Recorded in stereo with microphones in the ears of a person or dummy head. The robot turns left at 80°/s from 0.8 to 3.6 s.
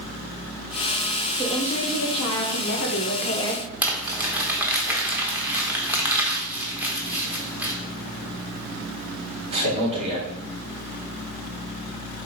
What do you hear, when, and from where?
1.4 s a woman speaking: 165° right, 1.0 m; by 3.6 s 15° left, 1.0 m
3.8 s crumpling: 10° right (ahead or behind), 1.1 m
9.5 s a man speaking: 35° right (ahead or behind), 1.6 m